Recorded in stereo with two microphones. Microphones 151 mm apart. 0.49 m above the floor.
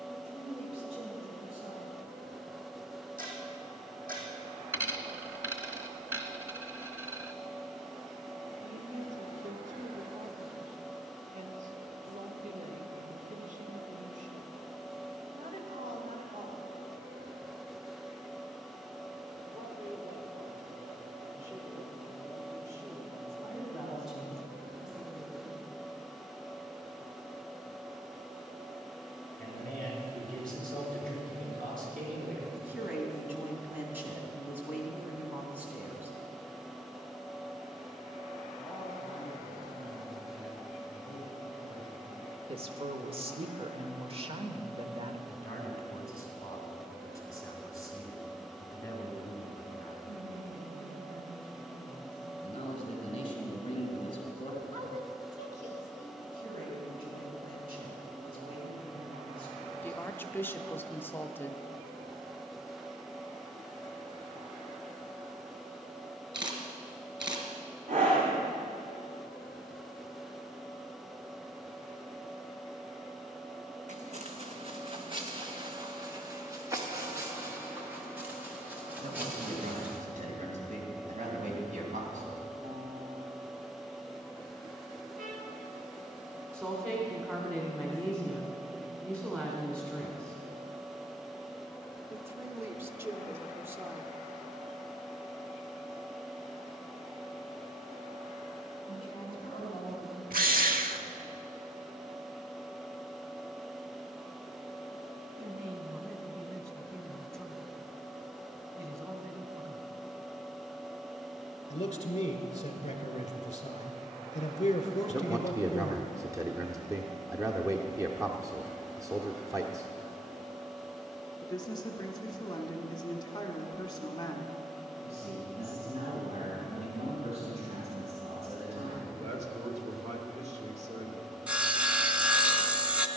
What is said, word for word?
And the man who gives himself to drinking intoxicating liquor. The curate enjoyed the mention and was waiting for him on the stairs. His fur was sleeker and more shiny than that of the darted towards his father, as he sat thus seated, the devil looming looking at him. Acknowledge that the nation will bring the news report. Oh, thank you. The curate enjoyed the mention and was waiting for him on the stairs. The archbishop was consulted. Sulfate and carbonated magnesium, mucilaginous drinks. The three leaves Jim was at her side. It looks to me, said Breckenridge with a sigh, that if we are forced to... I don't want to be a drummer, said Teddy earnestly. I'd rather wait and be a proper soldier, a soldier that fights. The business that brings me to London is an entirely personal matter. You see, this is a matter where only one person transmits thoughts at a time. The last words were hot history, sir.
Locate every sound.
0.1 s a woman speaking: 40° right (ahead or behind), 3 m
3.2 s ticking: 70° right (ahead or behind), 3.5 m
4.7 s a dropped coin: 15° right (ahead or behind), 1.0 m
8.6 s a woman speaking: 55° right (ahead or behind), 1.2 m
15.3 s a woman speaking: 55° right (ahead or behind), 1.9 m
19.4 s a man speaking: 20° right (ahead or behind), 1.9 m
23.4 s a woman speaking: 5° right (ahead or behind), 3 m
29.4 s a man speaking: 65° right (ahead or behind), 5.5 m
32.6 s a woman speaking: 10° right (ahead or behind), 3 m
38.6 s a man speaking: 5° right (ahead or behind), 2.5 m
42.5 s a woman speaking: 40° right (ahead or behind), 1.3 m
45.3 s a man speaking: 20° left (ahead or behind), 3.5 m
50.1 s a man speaking: 15° right (ahead or behind), 5.5 m
52.4 s a man speaking: 35° left (ahead or behind), 3 m
54.7 s a woman speaking: 50° right (ahead or behind), 2.5 m
56.2 s a woman speaking: 75° right (ahead or behind), 3.5 m
59.8 s a woman speaking: 15° left (ahead or behind), 0.7 m
66.3 s a camera shutter: 30° right (ahead or behind), 2 m
67.9 s a scream: 55° right (ahead or behind), 2.5 m
73.9 s footsteps: 50° right (ahead or behind), 1.4 m; by 80.0 s 5° right (ahead or behind), 4 m
79.0 s a man speaking: 55° right (ahead or behind), 3.5 m
82.6 s a guitar: 65° right (ahead or behind), 1.6 m
85.2 s a trumpet: 60° right (ahead or behind), 2 m
86.5 s a woman speaking: 15° right (ahead or behind), 1.8 m
92.1 s a woman speaking: 15° right (ahead or behind), 0.8 m
98.8 s a woman speaking: 35° left (ahead or behind), 3.5 m
100.3 s a drill: 70° right (ahead or behind), 0.9 m
105.4 s a man speaking: 20° right (ahead or behind), 1.5 m
111.7 s a man speaking: 45° left (ahead or behind), 1.7 m
115.1 s a man speaking: 20° right (ahead or behind), 0.8 m
121.4 s a woman speaking: 25° left (ahead or behind), 1.4 m
125.0 s a man speaking: 45° right (ahead or behind), 5 m
129.1 s a man speaking: 50° right (ahead or behind), 2 m
131.5 s sawing: 10° right (ahead or behind), 0.6 m